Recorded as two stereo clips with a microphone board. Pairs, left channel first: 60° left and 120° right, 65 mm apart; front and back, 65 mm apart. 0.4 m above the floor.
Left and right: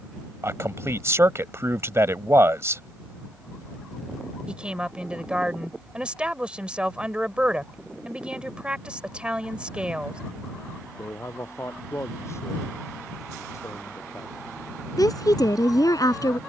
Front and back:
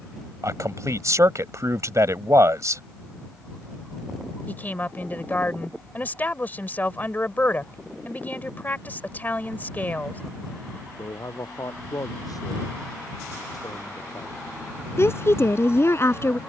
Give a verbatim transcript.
A complete circuit proved that it was. He came up into the garden and established himself under a burdock and began to practice Italian scales. "Can we have a hot lunch?" returned the cat. This he did a year after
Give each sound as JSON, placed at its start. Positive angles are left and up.
{"t": 0.4, "sound": "a man speaking", "azimuth_deg": -155}
{"t": 4.5, "sound": "a woman speaking", "azimuth_deg": -50}
{"t": 11.0, "sound": "a man speaking", "azimuth_deg": 15}
{"t": 15.0, "sound": "a woman speaking", "azimuth_deg": 45}